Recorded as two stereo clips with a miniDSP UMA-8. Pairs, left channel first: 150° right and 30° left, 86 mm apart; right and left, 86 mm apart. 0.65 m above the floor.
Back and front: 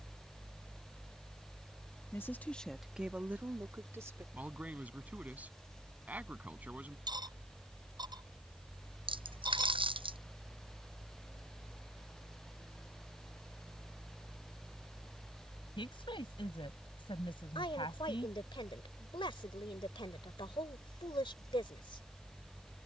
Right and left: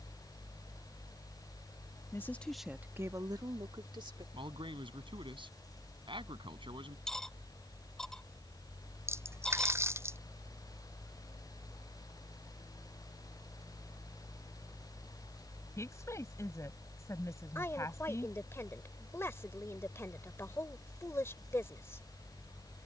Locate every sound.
2.1 s a woman speaking: 120° right; by 4.2 s 85° left
4.3 s a man speaking: 100° left
7.1 s cutlery clinking: 5° right
9.1 s a splash: 30° left
15.8 s a woman speaking: 145° right
17.6 s a woman speaking: 150° right